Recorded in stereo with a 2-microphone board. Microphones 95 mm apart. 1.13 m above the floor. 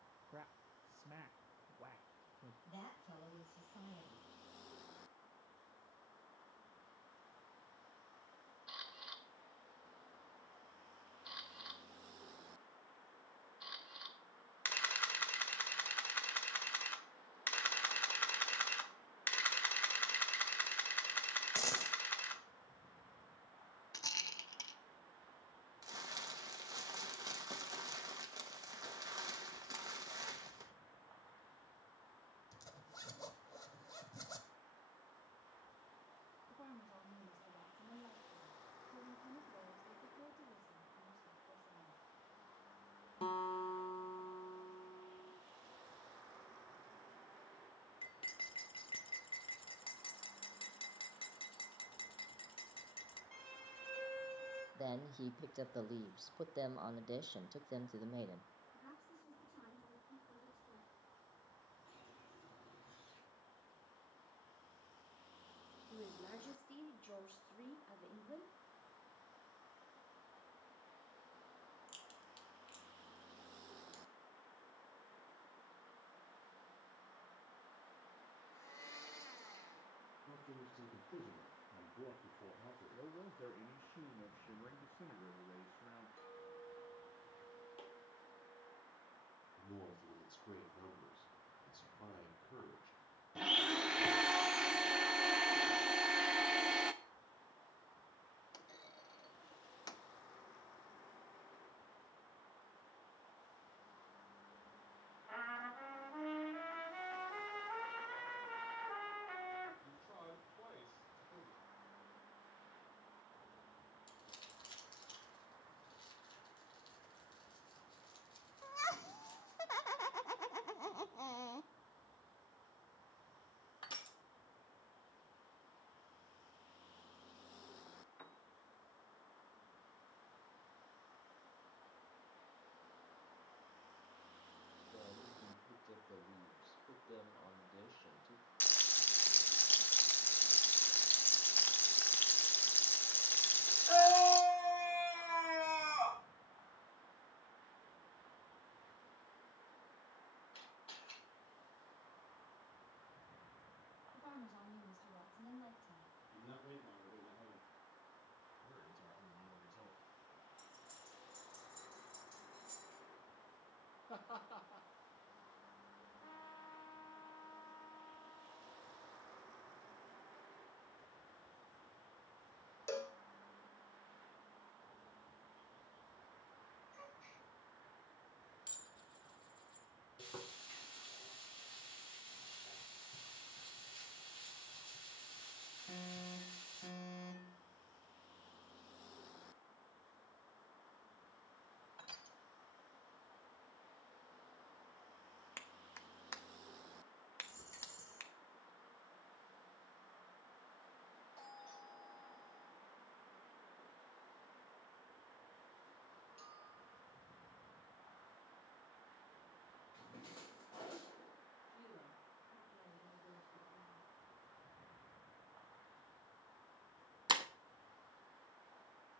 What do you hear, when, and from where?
0.3 s a man speaking: 30° right (ahead or behind), 0.5 m
2.6 s a woman speaking: 75° left (ahead or behind), 7 m
8.7 s a camera shutter: 10° right (ahead or behind), 1.6 m
14.7 s a camera shutter: 20° left (ahead or behind), 0.9 m
21.6 s a dropped coin: 35° left (ahead or behind), 1.3 m
23.9 s a rattle: 40° left (ahead or behind), 0.7 m
25.8 s crumpling: 40° right (ahead or behind), 1.1 m
32.5 s a zipper: 40° left (ahead or behind), 1.3 m
36.5 s a woman speaking: 10° left (ahead or behind), 1.8 m
43.2 s a guitar: 70° left (ahead or behind), 1.0 m
48.0 s cutlery clinking: 70° left (ahead or behind), 0.7 m
53.3 s a violin: 10° left (ahead or behind), 5.5 m
54.8 s a man speaking: 45° right (ahead or behind), 0.7 m
58.7 s a woman speaking: 60° left (ahead or behind), 4 m
61.9 s a whoosh: 70° left (ahead or behind), 4.5 m
65.9 s a woman speaking: 15° left (ahead or behind), 2.5 m
71.9 s a crack: 65° left (ahead or behind), 1.9 m
78.5 s a blender: 30° left (ahead or behind), 1.5 m
80.3 s a man speaking: 55° left (ahead or behind), 3 m
82.9 s a man speaking: 20° left (ahead or behind), 1.1 m
86.2 s a clink: 25° left (ahead or behind), 3 m
87.8 s chopping: 80° left, 3.5 m
89.6 s a man speaking: 60° left (ahead or behind), 2.5 m
93.3 s a blender: 10° right (ahead or behind), 0.8 m
98.5 s a clunk: 40° left (ahead or behind), 0.5 m
105.3 s a trumpet: 5° left (ahead or behind), 4 m
109.8 s a man speaking: 10° left (ahead or behind), 4 m
114.1 s crumpling: 55° left (ahead or behind), 2 m
118.6 s laughter: 30° left (ahead or behind), 0.6 m
123.8 s crushing: 60° left (ahead or behind), 1.5 m
128.2 s a piano: 20° left (ahead or behind), 0.9 m
134.9 s a man speaking: 45° left (ahead or behind), 2 m
138.6 s frying: 20° left (ahead or behind), 0.6 m
143.9 s a scream: 25° left (ahead or behind), 3.5 m
150.5 s a camera shutter: 80° left, 6.5 m
154.1 s a woman speaking: 50° left (ahead or behind), 5 m
156.3 s a man speaking: 70° left (ahead or behind), 5.5 m
158.6 s a man speaking: 5° left (ahead or behind), 4 m
160.6 s cutlery clinking: 65° left (ahead or behind), 6.5 m
164.1 s laughter: 65° left (ahead or behind), 2.0 m
166.2 s a trumpet: 55° left (ahead or behind), 1.5 m
172.9 s a cowbell: 30° left (ahead or behind), 0.9 m
176.9 s a gasp: 5° left (ahead or behind), 3 m
178.7 s dishes clattering: 50° left (ahead or behind), 1.3 m
180.2 s frying: 60° left (ahead or behind), 3 m
185.9 s an alarm: 50° left (ahead or behind), 4.5 m
192.0 s crushing: 65° right (ahead or behind), 1.4 m
195.6 s a clap: 25° left (ahead or behind), 1.0 m
197.4 s a dropped coin: 35° left (ahead or behind), 3 m
201.4 s a doorbell: 80° left, 7.5 m
206.4 s a bell: 80° right, 1.3 m
209.9 s a splash: 55° left (ahead or behind), 4.5 m
211.7 s a woman speaking: 50° left (ahead or behind), 5 m
217.3 s breaking glass: 55° right (ahead or behind), 0.8 m